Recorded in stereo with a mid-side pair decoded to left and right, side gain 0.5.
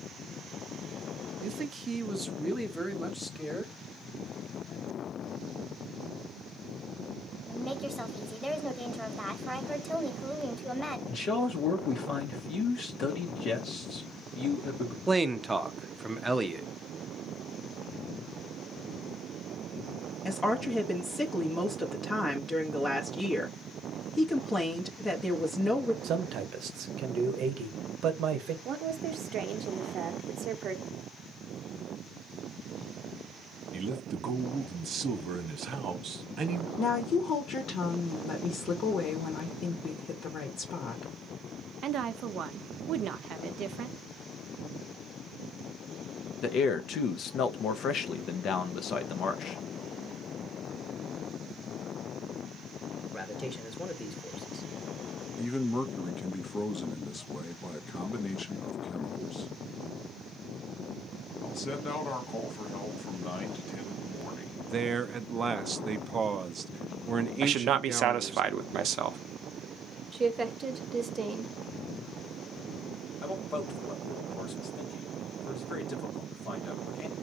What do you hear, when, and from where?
1.4 s a man speaking: 55° right, 0.6 m; by 3.8 s 15° left, 1.5 m
7.5 s a woman speaking: 10° left, 1.5 m
11.1 s a man speaking: 55° left, 1.0 m
15.1 s a man speaking: 15° right, 0.7 m
20.2 s a woman speaking: 25° left, 0.9 m
26.0 s a man speaking: 65° right, 1.0 m
28.6 s a woman speaking: 60° right, 0.8 m
33.7 s a man speaking: 50° right, 1.0 m
36.8 s a woman speaking: 60° left, 1.2 m
41.8 s a woman speaking: 55° right, 0.6 m
46.4 s a man speaking: 60° left, 0.7 m
53.1 s a man speaking: 20° left, 1.4 m
55.4 s a man speaking: 30° left, 0.7 m
61.4 s a man speaking: 55° left, 1.4 m
64.7 s a man speaking: 35° right, 0.5 m
67.4 s a man speaking: 65° right, 0.6 m
70.1 s a woman speaking: 25° right, 0.9 m
73.2 s a man speaking: 55° left, 1.1 m